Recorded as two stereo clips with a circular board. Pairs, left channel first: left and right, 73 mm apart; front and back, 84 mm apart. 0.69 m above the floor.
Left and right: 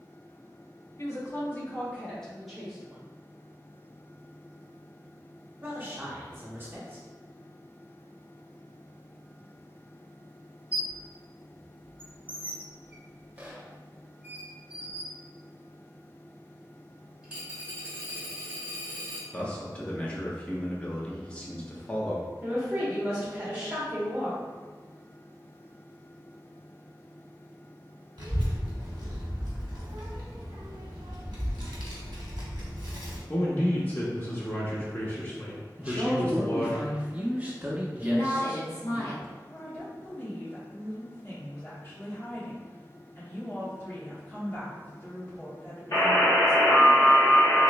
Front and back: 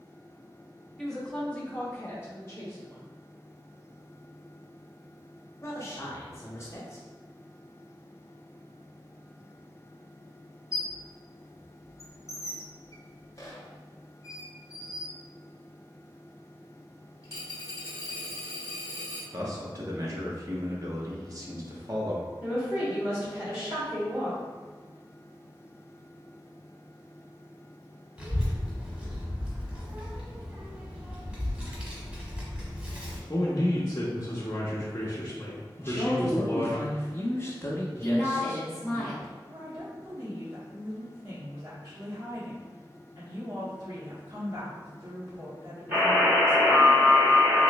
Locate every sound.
1.0 s a woman speaking: 85° left, 1.2 m; by 3.0 s 25° right, 1.2 m
5.6 s a man speaking: 40° right, 0.9 m
10.7 s a squeak: 30° right, 0.6 m
17.2 s a dropped coin: 170° right, 1.9 m
19.3 s a man speaking: 155° left, 0.8 m
22.4 s a woman speaking: 145° right, 1.3 m
28.2 s a child speaking: 115° right, 0.9 m
33.3 s a man speaking: 35° left, 0.7 m
35.8 s a man speaking: 35° right, 0.7 m
38.0 s a woman speaking: 85° left, 1.1 m
39.5 s a woman speaking: 145° left, 1.4 m
45.9 s a buzzer: 120° left, 1.6 m